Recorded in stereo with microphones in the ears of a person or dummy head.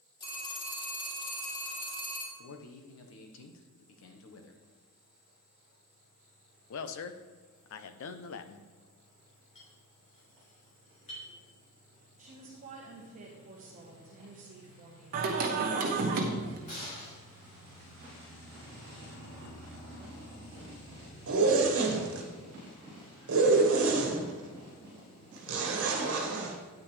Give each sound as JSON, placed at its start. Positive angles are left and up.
{"t": 0.2, "sound": "a phone ringing", "side_deg": 25, "distance_m": 2.5}
{"t": 2.4, "sound": "a man speaking", "side_deg": 80, "distance_m": 1.2}
{"t": 6.7, "sound": "a man speaking", "side_deg": 75, "distance_m": 0.6}
{"t": 9.6, "sound": "a clink", "side_deg": 40, "distance_m": 3.5}
{"t": 12.2, "sound": "a woman speaking", "side_deg": -35, "distance_m": 1.1}
{"t": 15.1, "sound": "singing", "side_deg": -45, "distance_m": 0.9}
{"t": 16.7, "sound": "a gunshot", "side_deg": 45, "distance_m": 3.5}
{"t": 21.3, "sound": "a zipper", "side_deg": -75, "distance_m": 1.4}